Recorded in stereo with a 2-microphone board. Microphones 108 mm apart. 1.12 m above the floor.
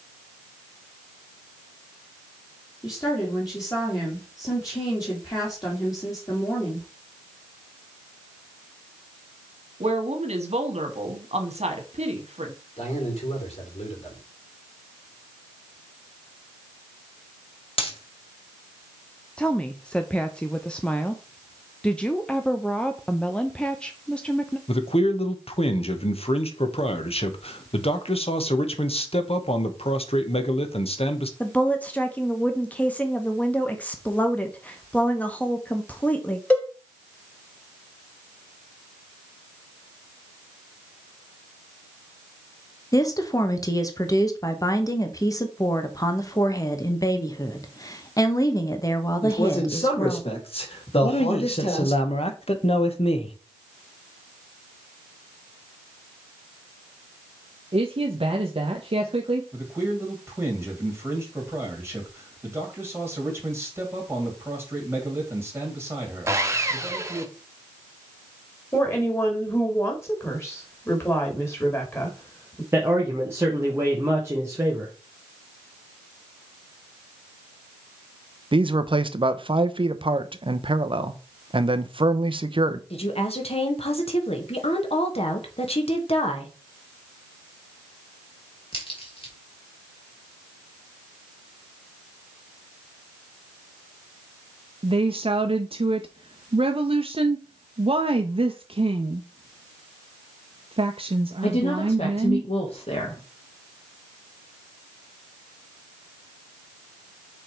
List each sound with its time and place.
2.8 s a woman speaking: 35° left (ahead or behind), 2 m
9.8 s a woman speaking: 90° right, 1.5 m
12.8 s a man speaking: 75° left (ahead or behind), 3 m
17.8 s a dropped coin: 60° left (ahead or behind), 1.7 m
19.4 s a woman speaking: 10° left (ahead or behind), 0.6 m
24.7 s a man speaking: 65° left (ahead or behind), 1.0 m
31.4 s a woman speaking: 15° left (ahead or behind), 0.9 m
36.5 s a cowbell: 15° left (ahead or behind), 1.5 m
42.9 s a woman speaking: 30° left (ahead or behind), 0.9 m
49.2 s a man speaking: 65° left (ahead or behind), 1.9 m
51.0 s a man speaking: 65° left (ahead or behind), 1.0 m
57.7 s a man speaking: 60° right (ahead or behind), 0.9 m
59.5 s a man speaking: 20° right (ahead or behind), 2 m
66.3 s sawing: 25° right (ahead or behind), 0.8 m
68.7 s a woman speaking: 25° left (ahead or behind), 2 m
72.7 s a man speaking: 25° right (ahead or behind), 1.2 m
78.5 s a man speaking: 50° right (ahead or behind), 0.7 m
82.9 s a woman speaking: 65° left (ahead or behind), 1.4 m
88.7 s a crack: 55° left (ahead or behind), 2.5 m
94.8 s a woman speaking: 60° right (ahead or behind), 0.6 m
101.4 s a woman speaking: 75° left (ahead or behind), 1.5 m